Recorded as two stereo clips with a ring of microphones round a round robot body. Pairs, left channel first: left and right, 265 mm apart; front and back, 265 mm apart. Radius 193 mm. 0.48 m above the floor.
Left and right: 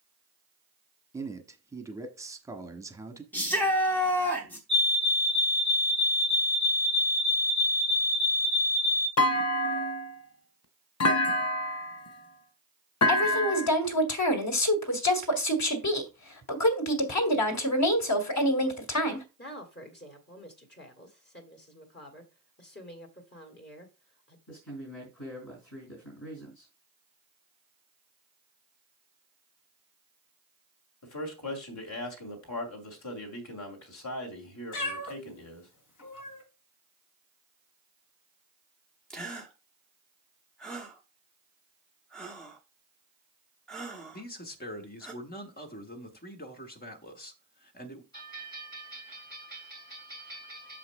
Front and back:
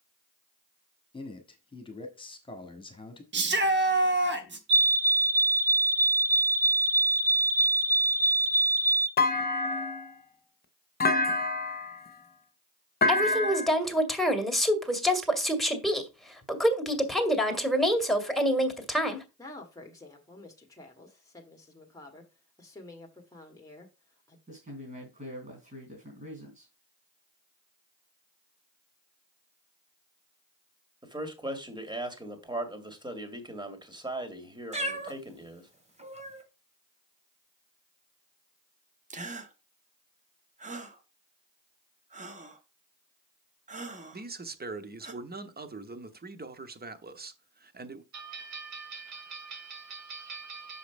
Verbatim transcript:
In it, he directs scholars how to... Shit! Everything was done to a turn, and the soup was just what soup should be, but couldn't be depended on to remain so for any length of time. Now, for example, Mister Travels, said Missus Micawber, assuming a profound air. This can be made clear by three different reasons. The first question to ask in the part of the study of economic society here undertaken is, these Hesperides were none other than the three daughters of Atlas, and it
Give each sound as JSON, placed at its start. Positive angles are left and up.
{"t": 1.1, "sound": "a man speaking", "azimuth_deg": -30, "distance_m": 1.4}
{"t": 3.3, "sound": "a shout", "azimuth_deg": 170, "distance_m": 1.0}
{"t": 4.7, "sound": "a fire alarm", "azimuth_deg": 175, "distance_m": 5.0}
{"t": 9.2, "sound": "a clunk", "azimuth_deg": 55, "distance_m": 1.4}
{"t": 13.1, "sound": "a woman speaking", "azimuth_deg": 90, "distance_m": 2.0}
{"t": 19.4, "sound": "a woman speaking", "azimuth_deg": 70, "distance_m": 1.5}
{"t": 24.5, "sound": "a man speaking", "azimuth_deg": 120, "distance_m": 4.0}
{"t": 31.0, "sound": "a man speaking", "azimuth_deg": 105, "distance_m": 2.0}
{"t": 34.7, "sound": "a cat meowing", "azimuth_deg": 115, "distance_m": 1.6}
{"t": 39.1, "sound": "a gasp", "azimuth_deg": 175, "distance_m": 1.1}
{"t": 44.1, "sound": "a man speaking", "azimuth_deg": 135, "distance_m": 1.0}
{"t": 48.1, "sound": "a bell", "azimuth_deg": 170, "distance_m": 2.0}